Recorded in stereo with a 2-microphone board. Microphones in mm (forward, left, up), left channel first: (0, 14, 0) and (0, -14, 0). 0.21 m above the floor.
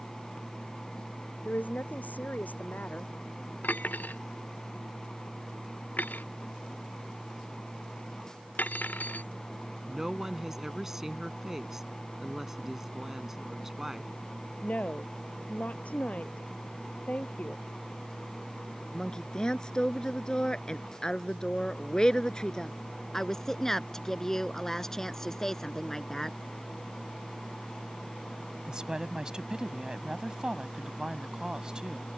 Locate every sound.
1.4 s a woman speaking: 75° left (ahead or behind); by 3.1 s 70° left (ahead or behind)
3.6 s cutlery clinking: 75° left (ahead or behind)
9.9 s a woman speaking: 15° right (ahead or behind)
14.6 s a woman speaking: 50° left (ahead or behind)
18.9 s a woman speaking: 25° left (ahead or behind)
23.1 s a woman speaking: 15° left (ahead or behind)
28.7 s a woman speaking: 25° right (ahead or behind)